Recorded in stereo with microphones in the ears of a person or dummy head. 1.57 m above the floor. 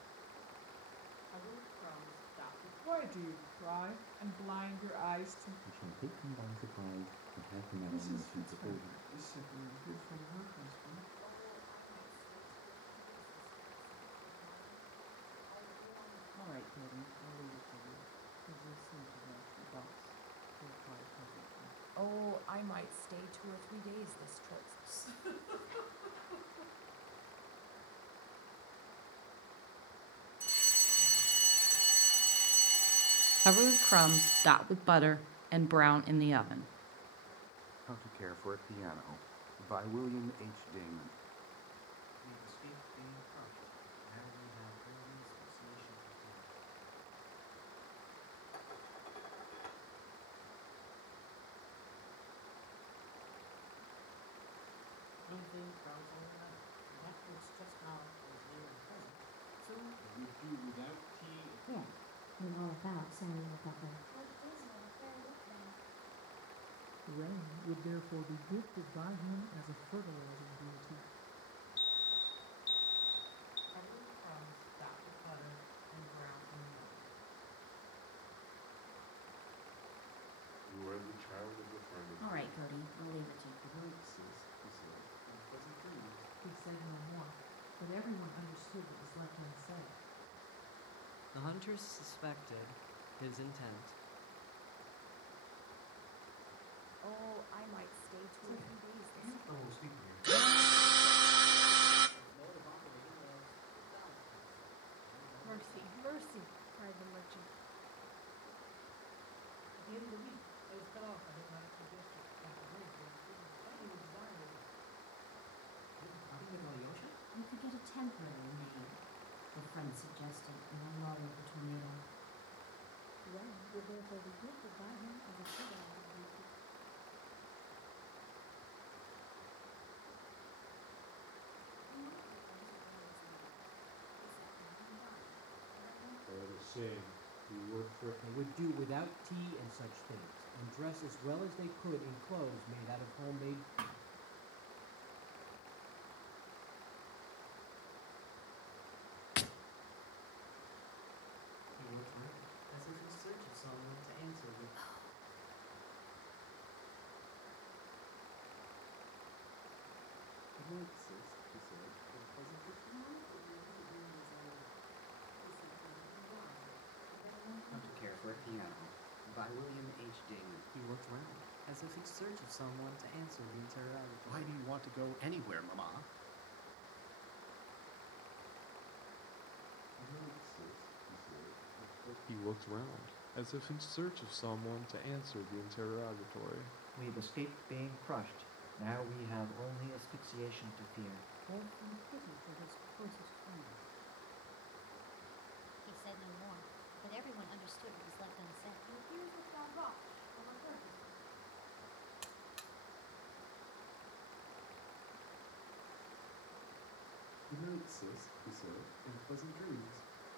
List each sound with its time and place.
1.3 s a woman speaking: 35° left (ahead or behind), 3.5 m; by 2.7 s 25° left (ahead or behind), 3 m
2.8 s a woman speaking: 30° right (ahead or behind), 1.5 m
5.7 s a man speaking: 35° right (ahead or behind), 0.8 m
7.9 s a woman speaking: 25° right (ahead or behind), 3 m
11.2 s a woman speaking: 45° left (ahead or behind), 7 m
16.4 s a woman speaking: 10° left (ahead or behind), 1.2 m
22.0 s a woman speaking: 80° right, 1.5 m
24.9 s a giggle: 50° left (ahead or behind), 3.5 m
30.4 s a fire alarm: 10° left (ahead or behind), 2.5 m
33.5 s a woman speaking: 50° right (ahead or behind), 0.8 m
37.9 s a man speaking: 15° right (ahead or behind), 0.5 m
42.2 s a man speaking: 85° left, 3.5 m
48.5 s dishes clattering: 30° left (ahead or behind), 2.5 m
55.3 s a man speaking: 45° left (ahead or behind), 3.5 m
60.0 s a man speaking: 35° left (ahead or behind), 3 m
61.7 s a woman speaking: 35° left (ahead or behind), 1.6 m
64.1 s a woman speaking: 30° left (ahead or behind), 9 m
67.1 s a woman speaking: 60° right (ahead or behind), 1.0 m
71.8 s a fire alarm: 55° left (ahead or behind), 1.8 m
73.7 s a woman speaking: 45° left (ahead or behind), 6.5 m
80.7 s a man speaking: centre (ahead or behind), 5.5 m
82.2 s a woman speaking: 60° left (ahead or behind), 2 m
83.6 s a man speaking: 80° left, 2.5 m
86.4 s a woman speaking: 70° left (ahead or behind), 2 m
91.3 s a man speaking: 75° left (ahead or behind), 1.0 m
97.0 s a woman speaking: 45° right (ahead or behind), 1.1 m
98.4 s a man speaking: 70° left (ahead or behind), 6 m
100.2 s a drill: 25° right (ahead or behind), 1.1 m
102.2 s a man speaking: 25° left (ahead or behind), 4.5 m
105.4 s a woman speaking: 25° right (ahead or behind), 1.3 m
109.8 s a man speaking: 20° right (ahead or behind), 3 m
116.0 s a man speaking: 50° left (ahead or behind), 4 m
117.3 s a woman speaking: 80° left, 2.5 m
123.2 s a woman speaking: 20° left (ahead or behind), 2 m
125.4 s a gunshot: 65° left (ahead or behind), 6.5 m
131.9 s a woman speaking: 75° left (ahead or behind), 4.5 m
136.3 s a man speaking: 20° right (ahead or behind), 5 m
138.2 s a man speaking: 50° right (ahead or behind), 1.0 m
143.8 s a thud: 40° right (ahead or behind), 2 m
149.4 s tapping: 55° left (ahead or behind), 0.6 m
151.8 s a man speaking: 60° left (ahead or behind), 6.5 m
154.8 s whispering: 70° left (ahead or behind), 1.5 m
160.6 s a man speaking: 25° left (ahead or behind), 1.7 m
162.8 s a woman speaking: 85° left, 4.5 m
167.7 s a man speaking: 30° left (ahead or behind), 1.7 m
170.7 s a man speaking: 70° right (ahead or behind), 1.3 m
174.3 s a man speaking: 65° right (ahead or behind), 1.3 m
180.0 s a man speaking: 60° left (ahead or behind), 9 m
182.3 s a man speaking: 20° left (ahead or behind), 0.8 m
187.0 s a man speaking: 10° right (ahead or behind), 1.5 m
191.5 s a woman speaking: 45° right (ahead or behind), 1.0 m
195.9 s a woman speaking: 30° left (ahead or behind), 1.3 m
198.9 s a woman speaking: 75° left (ahead or behind), 9.5 m
202.2 s a buzzer: 5° right (ahead or behind), 0.8 m
207.5 s a man speaking: 60° left (ahead or behind), 4 m